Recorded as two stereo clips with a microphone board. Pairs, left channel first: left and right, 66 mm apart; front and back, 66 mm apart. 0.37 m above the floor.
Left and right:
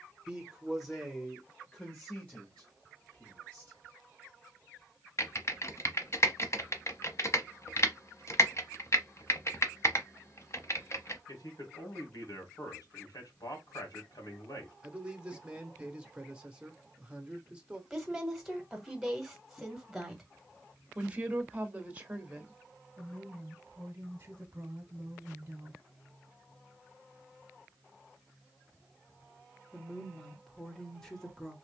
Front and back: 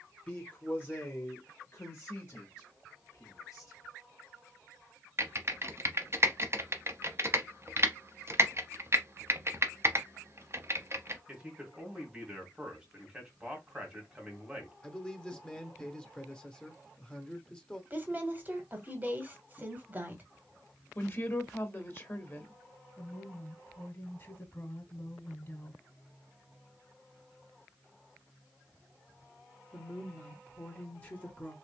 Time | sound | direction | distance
0.3 | a man speaking | 35° right | 1.1 m
5.2 | typing on a keyboard | 135° left | 0.7 m
11.3 | a man speaking | 100° left | 2 m
14.8 | a man speaking | 50° right | 0.8 m
17.9 | a woman speaking | 170° right | 1.4 m
20.9 | a woman speaking | 30° right | 1.2 m
23.0 | a woman speaking | 35° right | 1.5 m
29.7 | a woman speaking | 25° left | 1.1 m